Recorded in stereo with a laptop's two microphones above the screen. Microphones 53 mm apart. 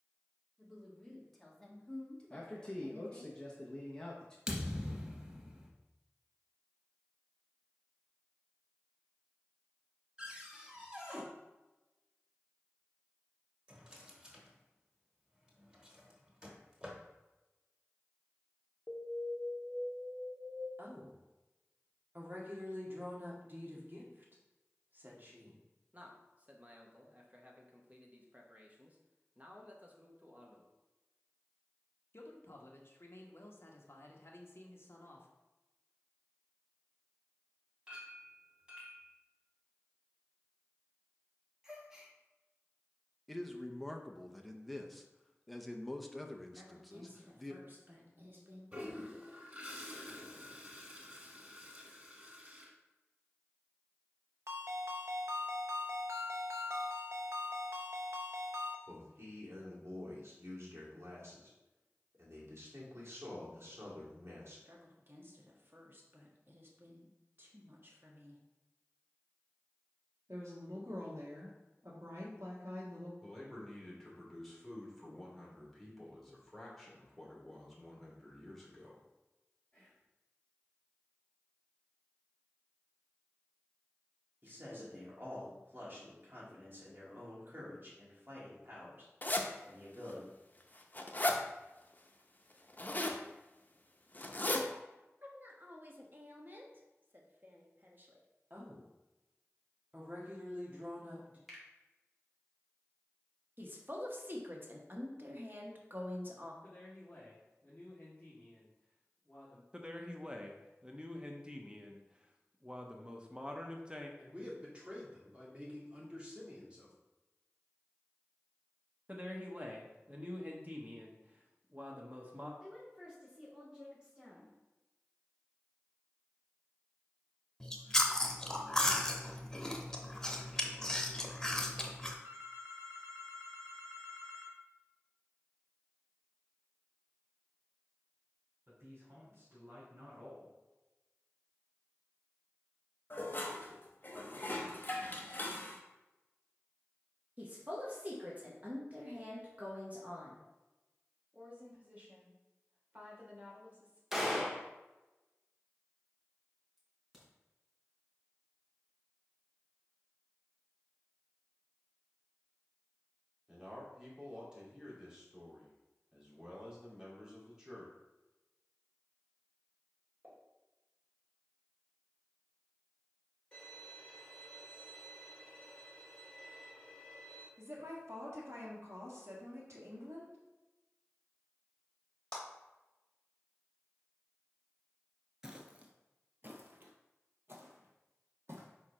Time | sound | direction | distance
0.6 | a woman speaking | 5° right (ahead or behind) | 2.5 m
2.3 | a man speaking | 15° left (ahead or behind) | 1.0 m
4.5 | a thud | 15° right (ahead or behind) | 1.5 m
10.2 | a cupboard door | 20° right (ahead or behind) | 1.3 m
13.7 | a drawer | 20° right (ahead or behind) | 1.1 m
18.9 | an alarm | 10° left (ahead or behind) | 0.9 m
20.8 | a woman speaking | 40° right (ahead or behind) | 1.9 m
25.9 | a man speaking | 30° right (ahead or behind) | 1.3 m
32.1 | a man speaking | 55° left (ahead or behind) | 1.3 m
37.9 | a clink | 20° right (ahead or behind) | 3.5 m
41.6 | a gasp | 10° right (ahead or behind) | 1.7 m
43.3 | a man speaking | centre (ahead or behind) | 0.7 m
46.5 | a woman speaking | 45° right (ahead or behind) | 2 m
48.7 | a toilet flushing | 30° right (ahead or behind) | 1.4 m
54.5 | a ringtone | 65° right (ahead or behind) | 0.7 m
58.9 | a man speaking | 60° right (ahead or behind) | 2.5 m
64.7 | a woman speaking | 45° right (ahead or behind) | 1.6 m
70.3 | a woman speaking | 70° right (ahead or behind) | 1.4 m
73.2 | a man speaking | centre (ahead or behind) | 2 m
79.7 | whispering | 20° left (ahead or behind) | 2 m
84.4 | a man speaking | 45° right (ahead or behind) | 3 m
89.2 | a zipper | 35° left (ahead or behind) | 0.6 m
95.2 | a woman speaking | 40° right (ahead or behind) | 1.4 m
98.5 | a woman speaking | 35° right (ahead or behind) | 1.4 m
101.5 | a finger snap | centre (ahead or behind) | 2 m
103.6 | a woman speaking | 45° right (ahead or behind) | 1.0 m
106.6 | a man speaking | 25° left (ahead or behind) | 1.9 m
109.7 | a man speaking | 20° right (ahead or behind) | 0.7 m
114.2 | a man speaking | 25° right (ahead or behind) | 2.5 m
119.1 | a man speaking | 35° right (ahead or behind) | 0.8 m
122.6 | a woman speaking | 20° right (ahead or behind) | 2.5 m
127.6 | chewing | 10° left (ahead or behind) | 0.7 m
132.2 | a phone ringing | 65° right (ahead or behind) | 1.1 m
138.7 | a man speaking | 65° right (ahead or behind) | 3 m
143.1 | dishes clattering | 40° left (ahead or behind) | 0.8 m
147.4 | a woman speaking | 30° right (ahead or behind) | 1.3 m
151.3 | a woman speaking | 30° right (ahead or behind) | 3 m
154.1 | a gunshot | 5° right (ahead or behind) | 0.9 m
156.8 | a crack | 5° right (ahead or behind) | 3 m
163.5 | a man speaking | 15° right (ahead or behind) | 3 m
170.2 | a pop | 40° right (ahead or behind) | 3.5 m
173.5 | a violin | 15° left (ahead or behind) | 3 m
177.6 | a woman speaking | 70° right (ahead or behind) | 1.6 m
182.3 | a clap | 15° left (ahead or behind) | 2.5 m
185.4 | footsteps | 15° right (ahead or behind) | 0.9 m